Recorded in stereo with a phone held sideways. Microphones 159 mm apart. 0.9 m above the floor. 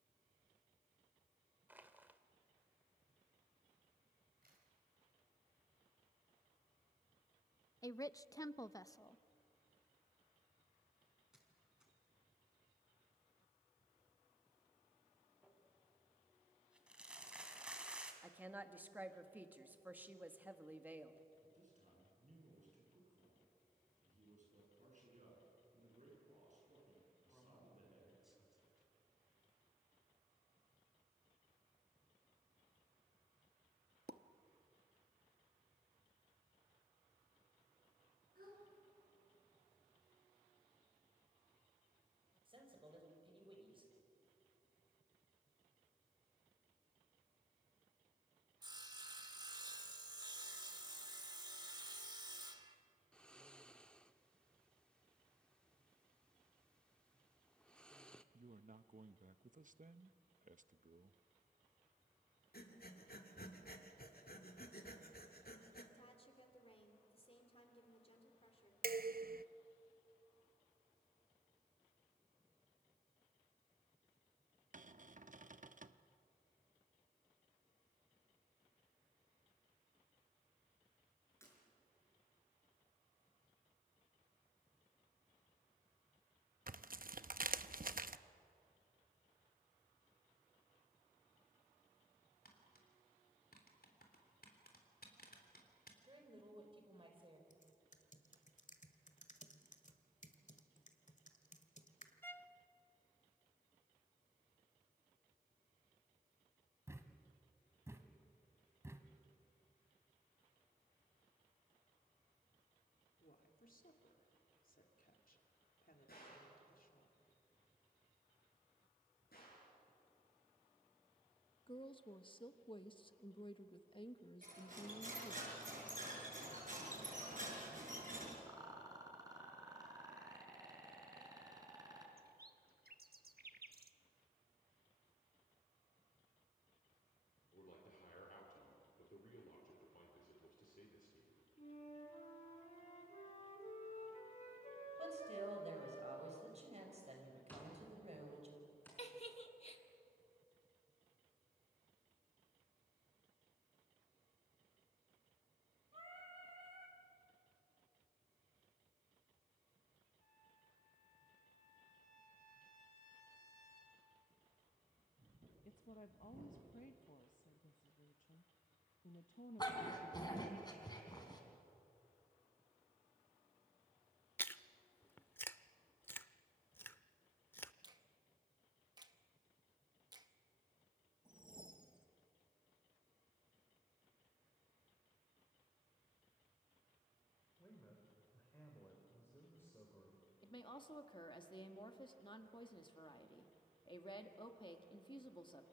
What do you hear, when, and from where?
1.7 s crushing: 10° right (ahead or behind), 1.2 m
4.4 s a camera shutter: 70° right (ahead or behind), 5 m
7.8 s a woman speaking: 20° left (ahead or behind), 0.5 m
11.3 s a squeak: 5° right (ahead or behind), 4.5 m
15.4 s crumpling: 5° right (ahead or behind), 2.5 m
18.2 s a woman speaking: 10° right (ahead or behind), 1.6 m
21.4 s a man speaking: 50° right (ahead or behind), 8.5 m
27.3 s a man speaking: centre (ahead or behind), 7 m
34.1 s a pop: 85° right, 0.7 m
38.4 s a gasp: 65° right (ahead or behind), 6.5 m
42.5 s a man speaking: 35° right (ahead or behind), 5.5 m
48.6 s sawing: 25° right (ahead or behind), 1.6 m
53.1 s snoring: 5° left (ahead or behind), 0.8 m
58.3 s a man speaking: 55° right (ahead or behind), 0.7 m
62.5 s breathing: 75° left (ahead or behind), 1.9 m
65.9 s a woman speaking: 40° left (ahead or behind), 3 m
68.8 s dishes clattering: 70° right (ahead or behind), 0.7 m
74.7 s a cupboard door: 55° right (ahead or behind), 0.7 m
81.4 s breaking glass: 15° left (ahead or behind), 6.5 m
86.7 s tearing paper: 65° right (ahead or behind), 0.7 m
92.5 s tapping: 75° left (ahead or behind), 3.5 m
96.1 s a woman speaking: 35° right (ahead or behind), 4 m
97.5 s typing on a keyboard: 50° left (ahead or behind), 1.6 m
102.2 s a violin: 15° left (ahead or behind), 0.7 m
106.9 s a thud: 15° right (ahead or behind), 1.6 m
113.2 s a woman speaking: 65° left (ahead or behind), 3 m
116.1 s a gunshot: 75° left (ahead or behind), 8.5 m
121.7 s a woman speaking: 35° left (ahead or behind), 1.1 m
124.4 s cutlery clinking: 55° right (ahead or behind), 7 m
128.5 s a rattle: 25° right (ahead or behind), 4.5 m
132.2 s a bird: 75° right (ahead or behind), 1.2 m
137.5 s a man speaking: 60° left (ahead or behind), 3.5 m
141.6 s a flute: 50° left (ahead or behind), 5 m
145.0 s a woman speaking: 45° right (ahead or behind), 5 m
147.5 s an alarm clock: 10° left (ahead or behind), 6.5 m
149.0 s a giggle: 45° left (ahead or behind), 1.6 m
155.9 s singing: 40° right (ahead or behind), 3.5 m
160.2 s a trumpet: 50° left (ahead or behind), 9 m
164.3 s breathing: 55° right (ahead or behind), 6 m
165.7 s a woman speaking: 55° left (ahead or behind), 0.7 m
169.6 s a dog barking: 25° left (ahead or behind), 4 m
174.4 s chewing: 15° left (ahead or behind), 0.6 m
177.8 s a finger snap: 25° right (ahead or behind), 1.1 m
181.2 s a whoosh: 5° right (ahead or behind), 1.2 m
187.6 s a man speaking: 15° left (ahead or behind), 3.5 m
190.4 s a woman speaking: 30° left (ahead or behind), 1.7 m